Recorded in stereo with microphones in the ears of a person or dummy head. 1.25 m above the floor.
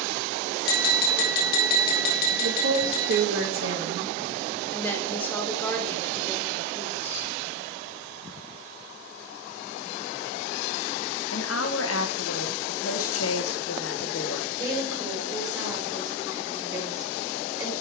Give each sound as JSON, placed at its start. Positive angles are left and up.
{"t": 0.7, "sound": "tapping", "side_deg": 65, "distance_m": 1.6}
{"t": 2.4, "sound": "a woman speaking", "side_deg": -75, "distance_m": 1.7}
{"t": 4.7, "sound": "a woman speaking", "side_deg": 5, "distance_m": 1.8}
{"t": 11.3, "sound": "a woman speaking", "side_deg": 75, "distance_m": 1.1}
{"t": 14.6, "sound": "a woman speaking", "side_deg": -25, "distance_m": 4.0}